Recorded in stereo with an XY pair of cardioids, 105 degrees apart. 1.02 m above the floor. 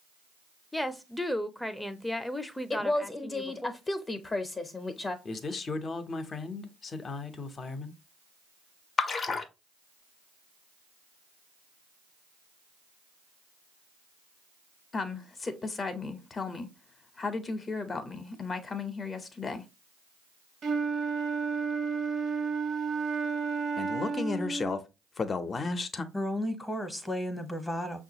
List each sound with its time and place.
0.7 s a woman speaking: 10° left, 0.7 m
2.7 s a woman speaking: 30° left, 0.8 m
5.2 s a man speaking: 45° left, 0.8 m
9.0 s a splash: 40° left, 0.6 m
14.9 s a woman speaking: 35° left, 0.9 m
20.6 s a flute: 60° right, 0.8 m
23.8 s a man speaking: 35° left, 0.7 m
26.1 s a woman speaking: 20° left, 0.9 m